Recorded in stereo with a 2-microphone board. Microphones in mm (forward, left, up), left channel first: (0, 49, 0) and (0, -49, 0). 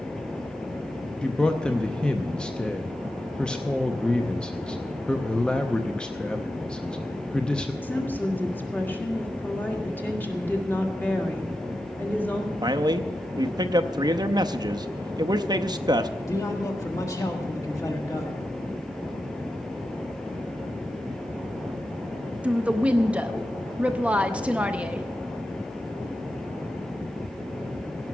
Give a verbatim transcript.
She brought them to him instead. Her small grievances, her elaborate extravagances, her disappointment. Simpson's expression of polite attention did not vary, and his own... Finally, we've picked up three of their messages, in which they discussed... Do not look for much help from the Confederate government. Through the window, replied Thénardier.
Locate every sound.
1.2 s a man speaking: 10° left (ahead or behind), 0.7 m
7.8 s a woman speaking: 20° left (ahead or behind), 1.6 m
12.6 s a man speaking: 45° right (ahead or behind), 0.6 m
16.2 s a man speaking: 35° left (ahead or behind), 1.7 m
22.4 s a woman speaking: 15° right (ahead or behind), 0.7 m